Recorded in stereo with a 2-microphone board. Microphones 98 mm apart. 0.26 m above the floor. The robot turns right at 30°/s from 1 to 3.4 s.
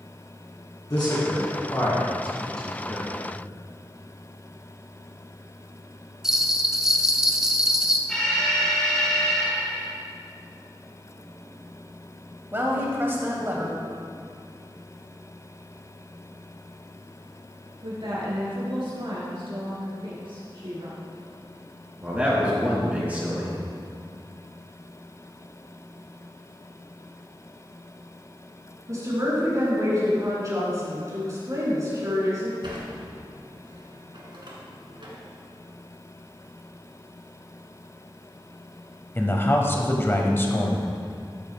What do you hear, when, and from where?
0.9 s a man speaking: 50° left (ahead or behind), 2.5 m; by 3.1 s 5° right (ahead or behind), 2.5 m
6.2 s a bell: 5° right (ahead or behind), 0.7 m
8.1 s an alarm: 5° left (ahead or behind), 2 m
12.5 s a woman speaking: 25° right (ahead or behind), 1.4 m
17.8 s a woman speaking: 70° right (ahead or behind), 3.5 m
22.0 s a man speaking: 15° right (ahead or behind), 3.5 m
28.9 s a woman speaking: 35° right (ahead or behind), 3 m
32.6 s a sliding door: 60° right (ahead or behind), 1.9 m
39.1 s a man speaking: 25° left (ahead or behind), 1.1 m